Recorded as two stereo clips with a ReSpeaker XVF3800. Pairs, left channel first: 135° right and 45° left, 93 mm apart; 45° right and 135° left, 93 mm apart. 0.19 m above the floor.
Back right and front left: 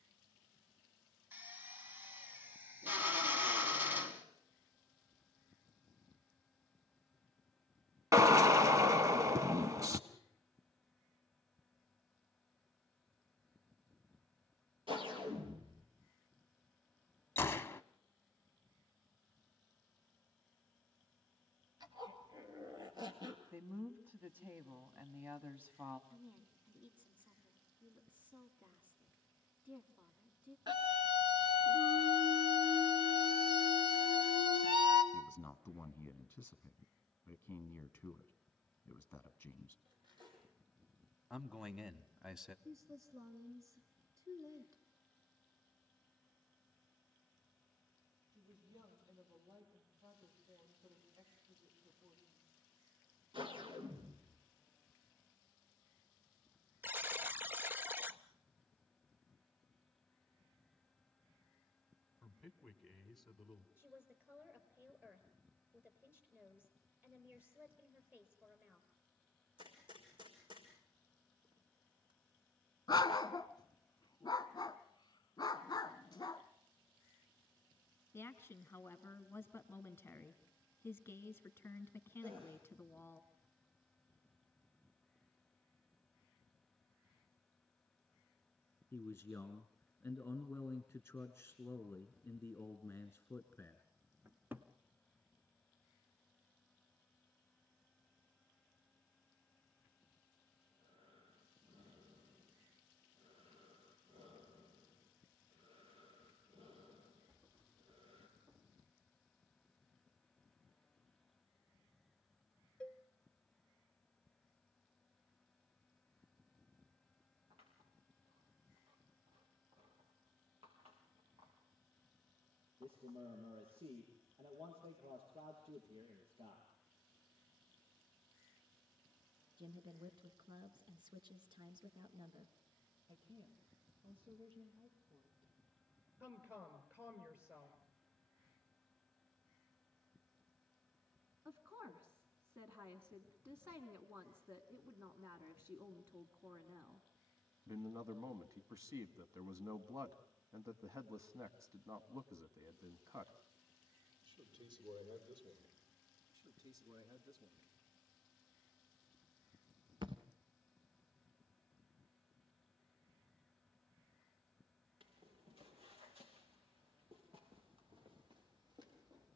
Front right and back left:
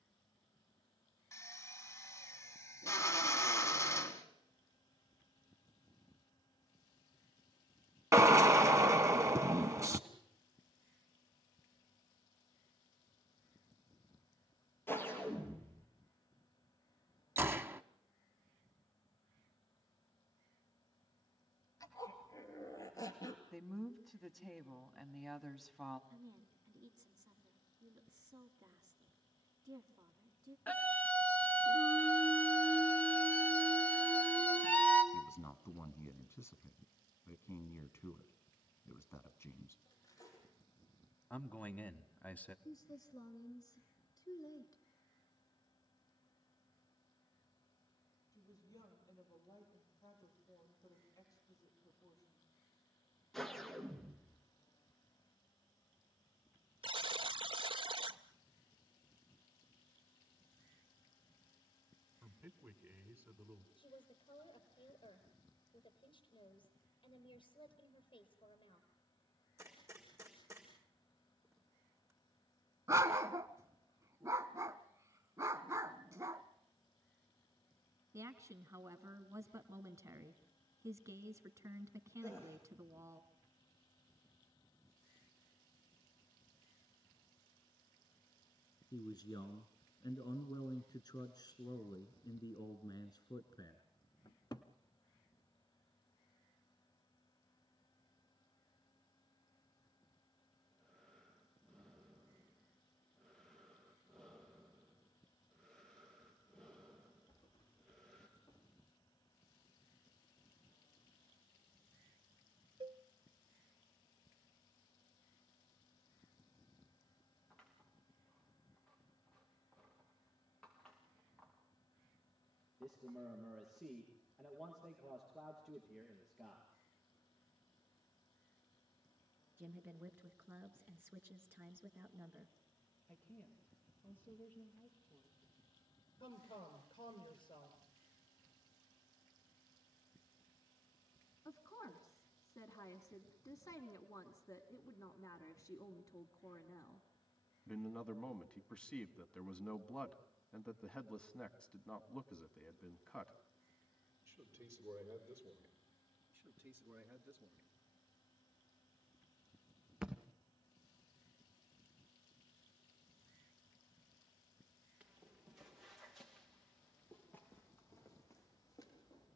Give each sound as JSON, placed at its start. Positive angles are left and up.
{"t": 1.3, "sound": "a drill", "azimuth_deg": -15, "distance_m": 1.4}
{"t": 8.1, "sound": "a drill", "azimuth_deg": 90, "distance_m": 0.9}
{"t": 14.9, "sound": "a whoosh", "azimuth_deg": 20, "distance_m": 3.0}
{"t": 17.4, "sound": "a gunshot", "azimuth_deg": 180, "distance_m": 0.6}
{"t": 21.8, "sound": "a zipper", "azimuth_deg": 0, "distance_m": 2.5}
{"t": 23.5, "sound": "a woman speaking", "azimuth_deg": 45, "distance_m": 1.3}
{"t": 26.1, "sound": "a woman speaking", "azimuth_deg": 110, "distance_m": 2.5}
{"t": 30.7, "sound": "a scream", "azimuth_deg": 25, "distance_m": 2.5}
{"t": 35.1, "sound": "a man speaking", "azimuth_deg": -80, "distance_m": 1.5}
{"t": 39.9, "sound": "cutlery clinking", "azimuth_deg": 5, "distance_m": 4.5}
{"t": 41.3, "sound": "a man speaking", "azimuth_deg": -30, "distance_m": 1.0}
{"t": 42.6, "sound": "a woman speaking", "azimuth_deg": -5, "distance_m": 2.5}
{"t": 48.3, "sound": "a woman speaking", "azimuth_deg": 5, "distance_m": 6.5}
{"t": 53.3, "sound": "a whoosh", "azimuth_deg": 40, "distance_m": 2.5}
{"t": 56.8, "sound": "a buzzer", "azimuth_deg": 115, "distance_m": 0.6}
{"t": 62.2, "sound": "a man speaking", "azimuth_deg": 145, "distance_m": 1.6}
{"t": 63.8, "sound": "a woman speaking", "azimuth_deg": -30, "distance_m": 4.0}
{"t": 69.6, "sound": "a gunshot", "azimuth_deg": 75, "distance_m": 5.5}
{"t": 72.9, "sound": "a dog barking", "azimuth_deg": -175, "distance_m": 1.1}
{"t": 78.1, "sound": "a woman speaking", "azimuth_deg": 170, "distance_m": 1.9}
{"t": 82.2, "sound": "a gasp", "azimuth_deg": 20, "distance_m": 7.0}
{"t": 88.9, "sound": "a man speaking", "azimuth_deg": -65, "distance_m": 1.9}
{"t": 94.2, "sound": "a cupboard door", "azimuth_deg": -20, "distance_m": 1.1}
{"t": 100.5, "sound": "breathing", "azimuth_deg": 40, "distance_m": 4.5}
{"t": 107.3, "sound": "a thud", "azimuth_deg": 0, "distance_m": 9.0}
{"t": 112.8, "sound": "a cowbell", "azimuth_deg": 145, "distance_m": 0.6}
{"t": 117.5, "sound": "scissors", "azimuth_deg": 40, "distance_m": 6.0}
{"t": 122.8, "sound": "a man speaking", "azimuth_deg": 45, "distance_m": 4.0}
{"t": 129.6, "sound": "a woman speaking", "azimuth_deg": 70, "distance_m": 2.5}
{"t": 133.1, "sound": "a woman speaking", "azimuth_deg": 25, "distance_m": 5.5}
{"t": 136.2, "sound": "a woman speaking", "azimuth_deg": -30, "distance_m": 4.0}
{"t": 141.4, "sound": "a woman speaking", "azimuth_deg": -15, "distance_m": 1.7}
{"t": 147.7, "sound": "a man speaking", "azimuth_deg": 25, "distance_m": 1.3}
{"t": 154.2, "sound": "a man speaking", "azimuth_deg": 75, "distance_m": 5.5}
{"t": 156.3, "sound": "a man speaking", "azimuth_deg": 75, "distance_m": 2.5}
{"t": 160.0, "sound": "a thud", "azimuth_deg": 55, "distance_m": 0.7}
{"t": 165.0, "sound": "footsteps", "azimuth_deg": 60, "distance_m": 6.5}